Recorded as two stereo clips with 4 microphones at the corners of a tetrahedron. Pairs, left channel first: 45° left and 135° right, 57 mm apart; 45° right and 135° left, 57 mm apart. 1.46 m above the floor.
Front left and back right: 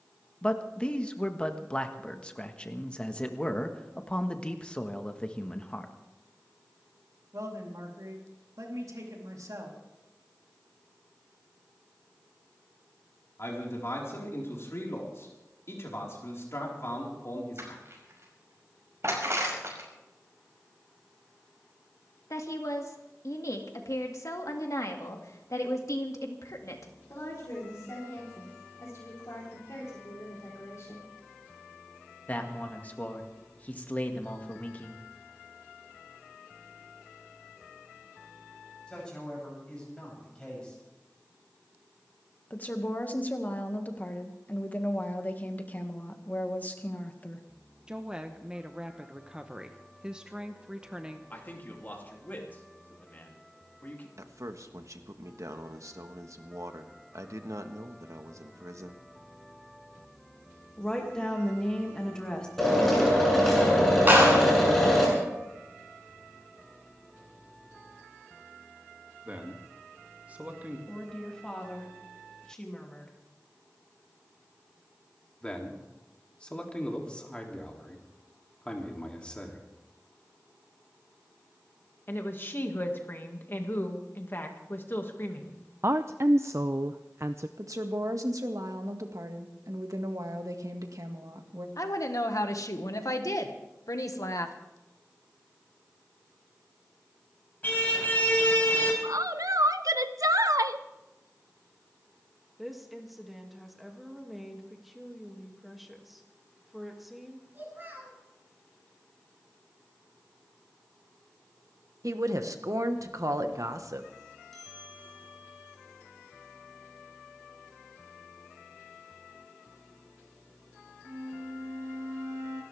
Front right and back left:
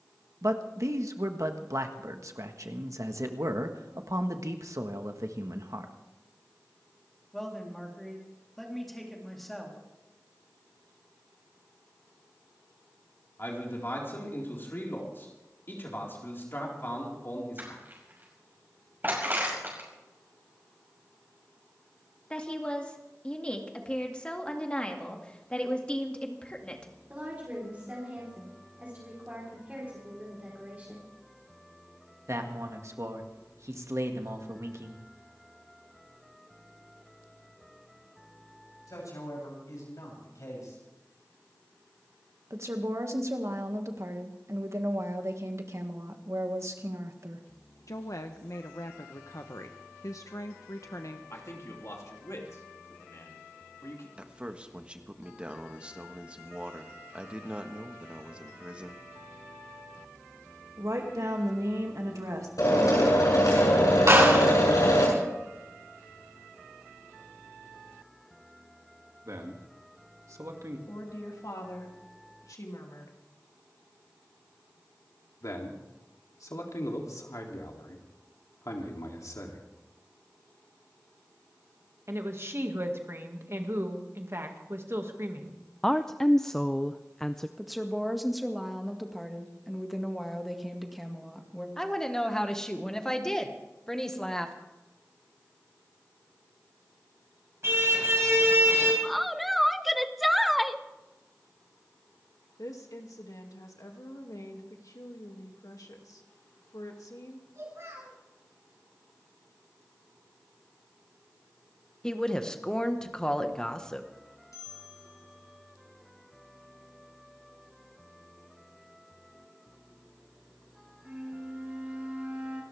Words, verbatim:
But these were but blackbird scratchings, as it were, upon the deep soil of the human heart. "Well then, Marguerite, let me take it myself." "I will divide them into three lots. Each of us will strap one upon his back." That he was unique appeared so undeniable that it was deemed impertinent. The large room was so handsome as to require comparatively little decoration. That monarch swore he'd slay them all for winking. Such, however, is not the case. But Sir Bors and Sir Lionel departed, and within a while they came to Camelot, where was King Arthur. Doeg made a rapid recovery, his strength returning. "I think you have lost your wits, little man, for you can..." At first, when she put me down on a stone in some water, I did not know that I was in prison. Write down the name and address. Then, selecting... "Poor dear father," she murmured. Then, selecting a little side gallery, I made my essay. And it was she who had screamed, and who, in fact, was still screaming. "Heart and soul," answered. But Sir Bors and Sir Lionel departed, and within a while they came to Camelot, where... "I wouldn't know how to shoot one if I did." Bernice laughed. "Oh no, I'm gonna die!" This incident has ever remained peculiarly precious, for it seemed... He would have scorned to call it gossip.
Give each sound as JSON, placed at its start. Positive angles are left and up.
{"t": 0.4, "sound": "a man speaking", "azimuth_deg": 115, "distance_m": 1.3}
{"t": 7.3, "sound": "a man speaking", "azimuth_deg": -130, "distance_m": 3.5}
{"t": 13.4, "sound": "a man speaking", "azimuth_deg": 5, "distance_m": 4.5}
{"t": 17.6, "sound": "crushing", "azimuth_deg": -170, "distance_m": 6.0}
{"t": 22.3, "sound": "a woman speaking", "azimuth_deg": 25, "distance_m": 2.0}
{"t": 27.1, "sound": "a woman speaking", "azimuth_deg": 75, "distance_m": 4.0}
{"t": 32.3, "sound": "a man speaking", "azimuth_deg": 105, "distance_m": 1.9}
{"t": 38.9, "sound": "a man speaking", "azimuth_deg": -30, "distance_m": 7.5}
{"t": 42.5, "sound": "a woman speaking", "azimuth_deg": 105, "distance_m": 1.8}
{"t": 47.9, "sound": "a woman speaking", "azimuth_deg": -60, "distance_m": 0.9}
{"t": 51.3, "sound": "a man speaking", "azimuth_deg": -10, "distance_m": 3.0}
{"t": 54.2, "sound": "a man speaking", "azimuth_deg": -155, "distance_m": 1.3}
{"t": 60.8, "sound": "a woman speaking", "azimuth_deg": 120, "distance_m": 2.0}
{"t": 62.6, "sound": "a drill", "azimuth_deg": -40, "distance_m": 7.0}
{"t": 64.1, "sound": "a clap", "azimuth_deg": 170, "distance_m": 7.5}
{"t": 69.2, "sound": "a man speaking", "azimuth_deg": 165, "distance_m": 2.0}
{"t": 70.9, "sound": "a woman speaking", "azimuth_deg": -35, "distance_m": 3.0}
{"t": 75.4, "sound": "a man speaking", "azimuth_deg": -25, "distance_m": 2.5}
{"t": 82.1, "sound": "a woman speaking", "azimuth_deg": 95, "distance_m": 1.9}
{"t": 85.8, "sound": "a woman speaking", "azimuth_deg": -125, "distance_m": 0.5}
{"t": 87.6, "sound": "a woman speaking", "azimuth_deg": -135, "distance_m": 1.8}
{"t": 91.8, "sound": "a woman speaking", "azimuth_deg": 35, "distance_m": 1.6}
{"t": 97.6, "sound": "a car horn", "azimuth_deg": 100, "distance_m": 4.0}
{"t": 99.0, "sound": "a woman speaking", "azimuth_deg": -135, "distance_m": 0.9}
{"t": 102.6, "sound": "a woman speaking", "azimuth_deg": -45, "distance_m": 2.5}
{"t": 107.5, "sound": "a child speaking", "azimuth_deg": 170, "distance_m": 7.0}
{"t": 112.0, "sound": "a woman speaking", "azimuth_deg": -120, "distance_m": 1.4}
{"t": 114.5, "sound": "a bell", "azimuth_deg": -40, "distance_m": 8.0}
{"t": 121.0, "sound": "a flute", "azimuth_deg": -160, "distance_m": 2.0}